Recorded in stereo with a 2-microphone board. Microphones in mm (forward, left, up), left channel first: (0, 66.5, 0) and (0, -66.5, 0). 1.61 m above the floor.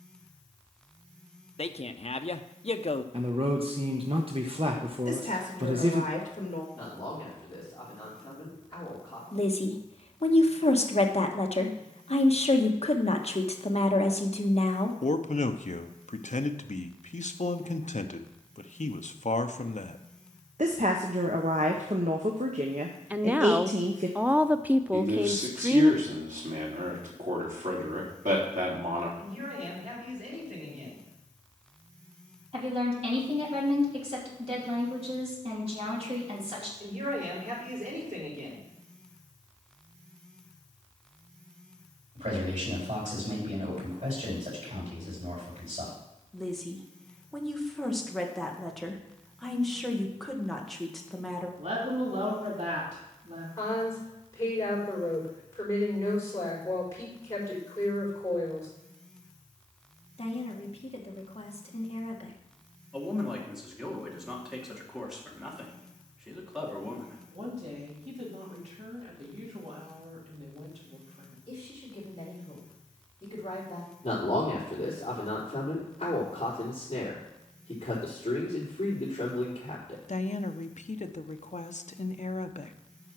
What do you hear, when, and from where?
1.6 s a man speaking: 50° left (ahead or behind), 0.6 m
3.1 s a man speaking: 45° right (ahead or behind), 0.8 m
5.0 s a woman speaking: 65° left (ahead or behind), 2.5 m
6.7 s a man speaking: 25° left (ahead or behind), 5 m
9.3 s a woman speaking: 50° left (ahead or behind), 1.2 m
15.0 s a man speaking: 65° left (ahead or behind), 0.8 m
20.6 s a woman speaking: 65° right (ahead or behind), 0.8 m
23.1 s a woman speaking: 10° right (ahead or behind), 0.6 m
24.9 s a man speaking: 85° right, 3.5 m
29.2 s a man speaking: 60° right (ahead or behind), 6 m
32.5 s a woman speaking: 50° right (ahead or behind), 3 m
36.8 s a man speaking: 60° right (ahead or behind), 5.5 m
42.1 s a man speaking: 70° right (ahead or behind), 4 m
46.3 s a woman speaking: centre (ahead or behind), 1.6 m
51.6 s a woman speaking: 65° right (ahead or behind), 3.5 m
53.6 s a woman speaking: 20° left (ahead or behind), 5.5 m
60.2 s a woman speaking: 50° left (ahead or behind), 1.7 m
62.9 s a man speaking: 5° right (ahead or behind), 2.5 m
67.3 s a woman speaking: 55° right (ahead or behind), 3 m
71.5 s a woman speaking: 35° left (ahead or behind), 4.5 m
74.0 s a man speaking: 50° left (ahead or behind), 4 m
80.1 s a woman speaking: 60° left (ahead or behind), 0.7 m